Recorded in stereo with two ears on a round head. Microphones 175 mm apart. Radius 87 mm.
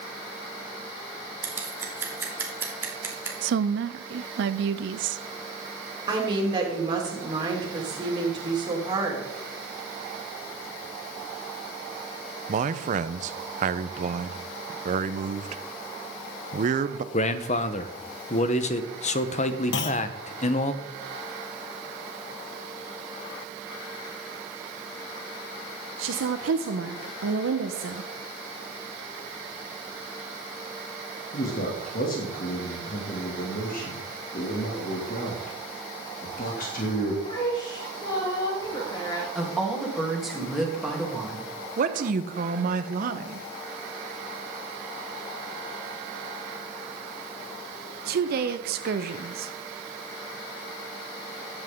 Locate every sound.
1.4 s scissors: 10° right (ahead or behind), 1.9 m
3.4 s a woman speaking: 60° right (ahead or behind), 0.5 m
6.1 s a woman speaking: 25° right (ahead or behind), 3 m
12.5 s a man speaking: 40° right (ahead or behind), 0.7 m
17.1 s a man speaking: 35° left (ahead or behind), 0.8 m
19.7 s a clunk: 60° left (ahead or behind), 1.0 m
26.0 s a woman speaking: 75° right (ahead or behind), 0.9 m
31.3 s a man speaking: 45° left (ahead or behind), 2.5 m
37.2 s a woman speaking: 20° left (ahead or behind), 4 m
39.4 s a woman speaking: centre (ahead or behind), 3 m
41.8 s a woman speaking: 45° right (ahead or behind), 1.0 m
48.1 s a woman speaking: 50° right (ahead or behind), 0.7 m